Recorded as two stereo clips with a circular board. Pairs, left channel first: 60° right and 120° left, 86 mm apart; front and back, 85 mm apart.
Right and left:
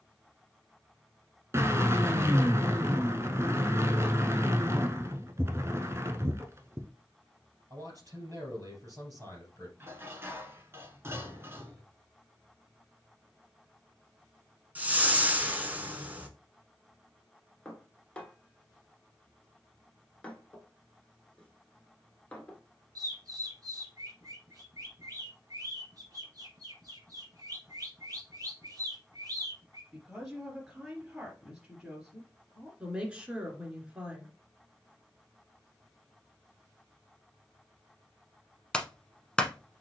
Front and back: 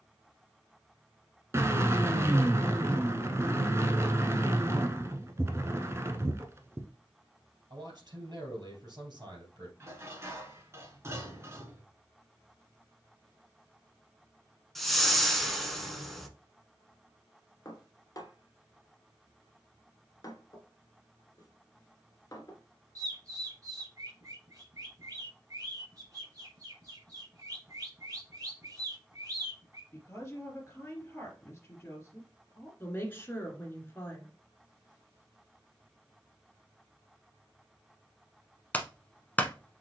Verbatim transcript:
I watched him narrowly for some sign of courage. Because you have a kind heart, Mister Joseph. So make sure when you fire.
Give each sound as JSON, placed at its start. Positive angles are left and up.
{"t": 1.5, "sound": "a drill", "azimuth_deg": 150, "distance_m": 0.7}
{"t": 7.7, "sound": "a man speaking", "azimuth_deg": 160, "distance_m": 3.0}
{"t": 9.8, "sound": "dishes clattering", "azimuth_deg": 155, "distance_m": 1.0}
{"t": 14.8, "sound": "a whoosh", "azimuth_deg": 85, "distance_m": 0.9}
{"t": 17.6, "sound": "dishes clattering", "azimuth_deg": 15, "distance_m": 1.4}
{"t": 22.9, "sound": "a bird", "azimuth_deg": 150, "distance_m": 2.5}
{"t": 29.9, "sound": "a woman speaking", "azimuth_deg": 50, "distance_m": 2.0}
{"t": 32.8, "sound": "a woman speaking", "azimuth_deg": 50, "distance_m": 1.8}
{"t": 38.7, "sound": "a clap", "azimuth_deg": 0, "distance_m": 0.8}